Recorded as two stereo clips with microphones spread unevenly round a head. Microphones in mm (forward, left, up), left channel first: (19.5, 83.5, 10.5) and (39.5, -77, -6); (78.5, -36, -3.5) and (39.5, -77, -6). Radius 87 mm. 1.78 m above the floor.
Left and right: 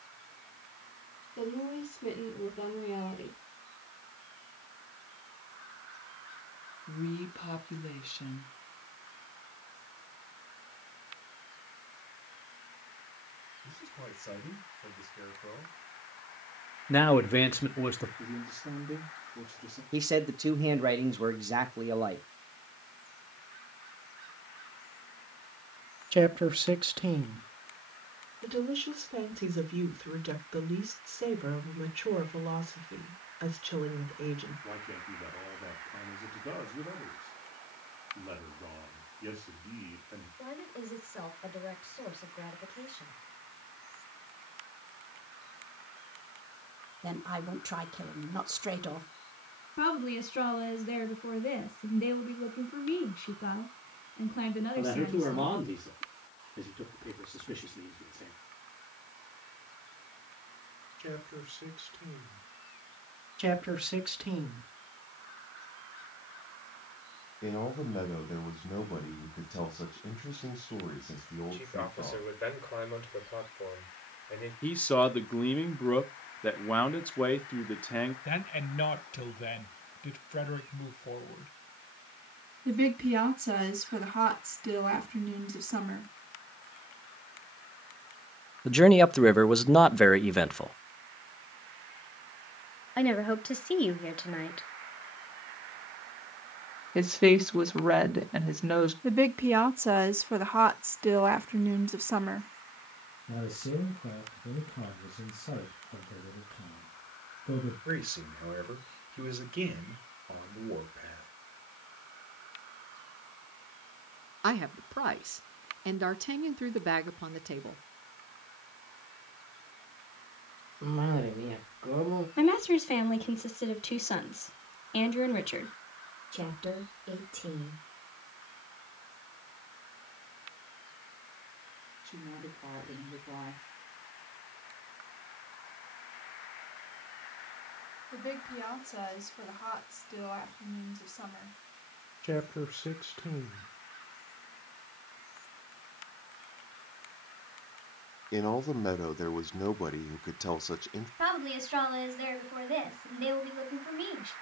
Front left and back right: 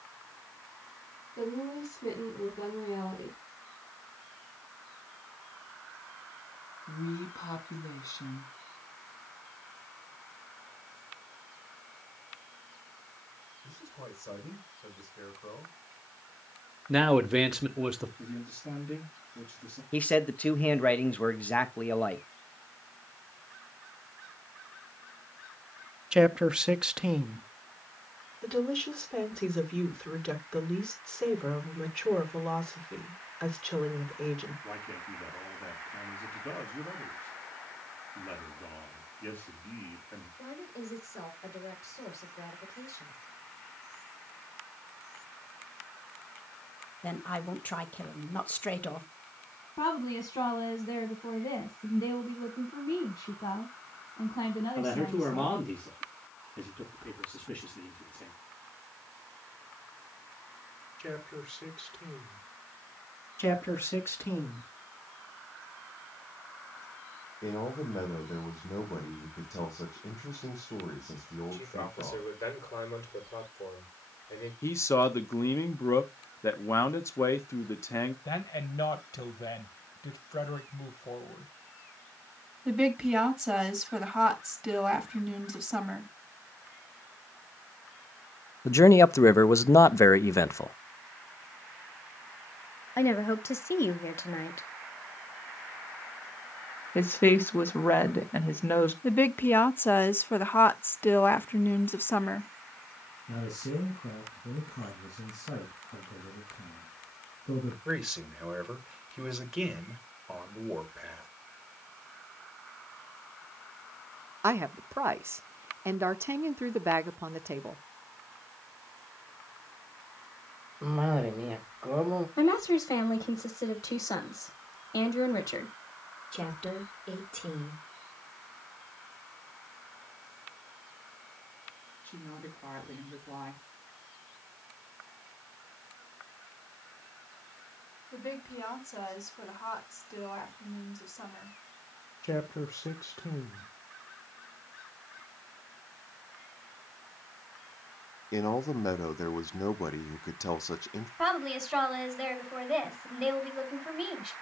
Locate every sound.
1.4 s a woman speaking: 45° left, 4.5 m
6.9 s a woman speaking: 45° left, 3 m
13.6 s a man speaking: 25° left, 6 m
16.9 s a man speaking: 150° left, 0.7 m
18.2 s a man speaking: 10° right, 4 m
19.9 s a man speaking: 15° right, 0.8 m
26.1 s a man speaking: 80° right, 0.7 m
28.4 s a woman speaking: 30° right, 4.5 m
34.6 s a man speaking: 10° right, 3.5 m
40.4 s a woman speaking: 20° left, 7 m
47.0 s a woman speaking: 15° right, 1.8 m
49.8 s a woman speaking: 60° left, 1.6 m
54.8 s a man speaking: 20° right, 3.5 m
61.0 s a man speaking: 35° right, 5 m
63.4 s a man speaking: 5° left, 3.5 m
67.4 s a man speaking: 35° left, 2.5 m
71.5 s a man speaking: 20° left, 8.5 m
74.6 s a man speaking: 20° left, 0.9 m
78.2 s a man speaking: 55° left, 1.3 m
82.7 s a woman speaking: 50° right, 3 m
88.7 s a man speaking: 10° left, 0.5 m
93.0 s a woman speaking: 20° left, 0.9 m
97.0 s a woman speaking: 5° left, 1.1 m
99.0 s a woman speaking: 5° right, 0.7 m
103.3 s a man speaking: 50° left, 3 m
107.8 s a man speaking: 50° right, 2.5 m
114.4 s a woman speaking: 90° right, 0.6 m
120.8 s a cough: 60° right, 1.9 m
122.4 s a woman speaking: 50° left, 1.6 m
126.3 s a woman speaking: 30° right, 4.5 m
132.0 s a woman speaking: 15° right, 5.5 m
138.1 s a woman speaking: 30° left, 3.5 m
142.2 s a man speaking: 25° left, 1.0 m
148.3 s a man speaking: 30° left, 0.7 m
151.2 s a woman speaking: 45° right, 4 m